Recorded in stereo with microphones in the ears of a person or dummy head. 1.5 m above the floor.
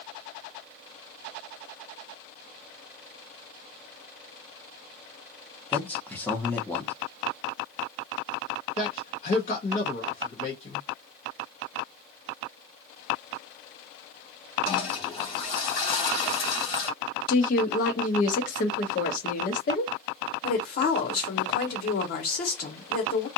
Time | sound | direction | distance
5.7 | a man speaking | 10° left (ahead or behind) | 0.9 m
8.8 | a man speaking | 40° left (ahead or behind) | 0.9 m
14.7 | a toilet flushing | 25° left (ahead or behind) | 1.5 m
17.3 | a woman speaking | 45° left (ahead or behind) | 1.0 m
20.4 | a woman speaking | 55° left (ahead or behind) | 1.1 m